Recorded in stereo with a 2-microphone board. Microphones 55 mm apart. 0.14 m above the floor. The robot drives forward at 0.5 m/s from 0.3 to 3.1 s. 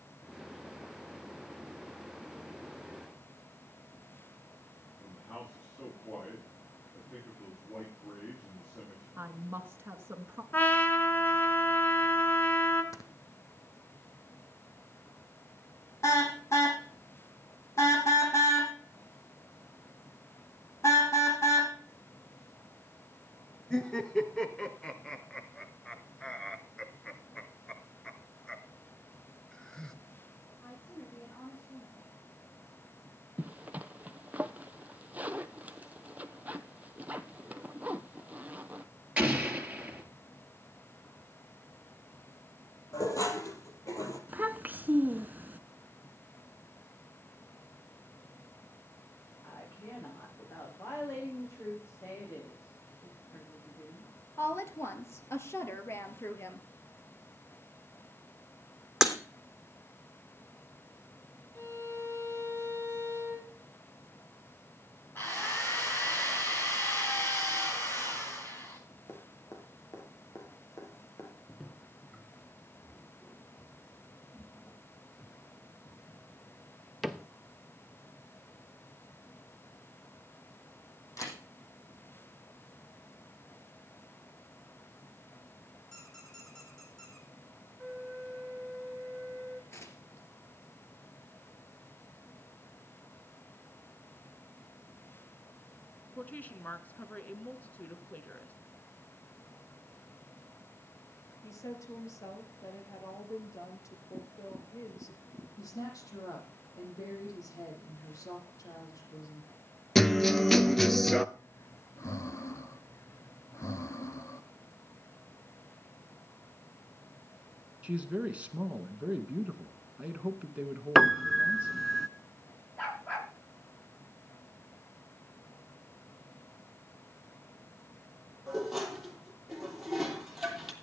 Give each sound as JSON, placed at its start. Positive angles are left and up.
{"t": 5.0, "sound": "a man speaking", "side_deg": 30, "distance_m": 9.0}
{"t": 9.2, "sound": "a woman speaking", "side_deg": -35, "distance_m": 1.4}
{"t": 10.5, "sound": "a trumpet", "side_deg": 35, "distance_m": 1.9}
{"t": 12.9, "sound": "snoring", "side_deg": 70, "distance_m": 1.4}
{"t": 16.0, "sound": "a car horn", "side_deg": 55, "distance_m": 4.5}
{"t": 23.7, "sound": "laughter", "side_deg": 10, "distance_m": 1.9}
{"t": 30.6, "sound": "a woman speaking", "side_deg": 35, "distance_m": 7.5}
{"t": 33.4, "sound": "a zipper", "side_deg": -25, "distance_m": 1.0}
{"t": 39.2, "sound": "an explosion", "side_deg": -20, "distance_m": 3.5}
{"t": 42.9, "sound": "dishes clattering", "side_deg": 70, "distance_m": 2.5}
{"t": 44.3, "sound": "a child speaking", "side_deg": -30, "distance_m": 0.7}
{"t": 49.4, "sound": "a woman speaking", "side_deg": 55, "distance_m": 8.5}
{"t": 54.4, "sound": "a woman speaking", "side_deg": 50, "distance_m": 2.5}
{"t": 59.0, "sound": "breaking glass", "side_deg": -5, "distance_m": 2.5}
{"t": 61.5, "sound": "a violin", "side_deg": 35, "distance_m": 5.0}
{"t": 65.2, "sound": "a drill", "side_deg": 40, "distance_m": 6.0}
{"t": 69.1, "sound": "dripping", "side_deg": 60, "distance_m": 3.0}
{"t": 71.5, "sound": "footsteps", "side_deg": 5, "distance_m": 6.5}
{"t": 77.0, "sound": "a cupboard door", "side_deg": 0, "distance_m": 0.8}
{"t": 81.2, "sound": "a camera shutter", "side_deg": 65, "distance_m": 6.0}
{"t": 85.9, "sound": "a squeak", "side_deg": 5, "distance_m": 5.0}
{"t": 87.8, "sound": "a flute", "side_deg": 0, "distance_m": 3.0}
{"t": 89.7, "sound": "tearing paper", "side_deg": 50, "distance_m": 3.0}
{"t": 96.1, "sound": "a woman speaking", "side_deg": 30, "distance_m": 1.4}
{"t": 101.4, "sound": "a woman speaking", "side_deg": 65, "distance_m": 3.0}
{"t": 104.1, "sound": "tapping", "side_deg": -45, "distance_m": 3.0}
{"t": 105.6, "sound": "a woman speaking", "side_deg": 75, "distance_m": 6.0}
{"t": 110.0, "sound": "a guitar", "side_deg": 5, "distance_m": 0.7}
{"t": 111.3, "sound": "breathing", "side_deg": 60, "distance_m": 0.8}
{"t": 117.8, "sound": "a man speaking", "side_deg": -25, "distance_m": 1.4}
{"t": 121.0, "sound": "a piano", "side_deg": -5, "distance_m": 0.7}
{"t": 122.8, "sound": "a dog barking", "side_deg": 25, "distance_m": 9.0}
{"t": 128.5, "sound": "dishes clattering", "side_deg": -5, "distance_m": 3.0}